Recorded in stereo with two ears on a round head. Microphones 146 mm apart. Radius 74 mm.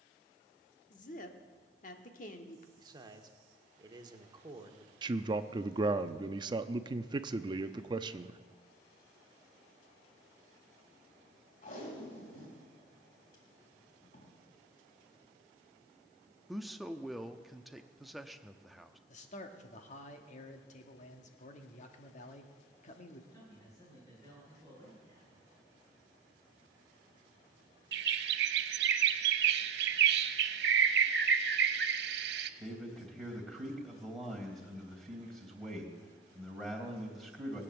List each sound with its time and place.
0.9 s a woman speaking: 45° left (ahead or behind), 1.4 m
2.8 s a man speaking: 25° right (ahead or behind), 1.3 m
5.0 s a man speaking: 25° right (ahead or behind), 0.6 m
11.6 s tape being pulled: 50° left (ahead or behind), 3.5 m
16.5 s a man speaking: centre (ahead or behind), 0.6 m
19.1 s a man speaking: 45° left (ahead or behind), 1.3 m
23.3 s a man speaking: 20° left (ahead or behind), 9 m
27.9 s a bird: 70° right (ahead or behind), 0.8 m
32.6 s a man speaking: centre (ahead or behind), 3 m